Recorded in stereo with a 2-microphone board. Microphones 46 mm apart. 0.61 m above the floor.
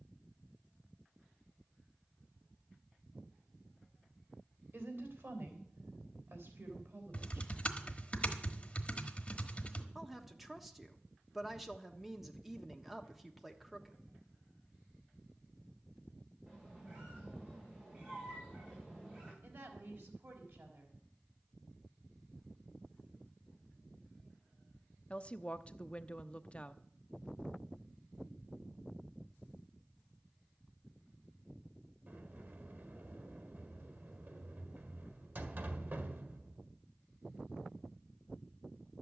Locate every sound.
4.7 s a woman speaking: 60° right (ahead or behind), 3 m
7.1 s typing on a keyboard: 30° left (ahead or behind), 1.2 m
9.9 s a woman speaking: 5° right (ahead or behind), 1.2 m
16.5 s a squeak: 25° right (ahead or behind), 7 m
19.4 s a woman speaking: 70° right (ahead or behind), 3.5 m
25.1 s a woman speaking: 25° left (ahead or behind), 0.6 m
32.1 s a sliding door: 50° right (ahead or behind), 1.6 m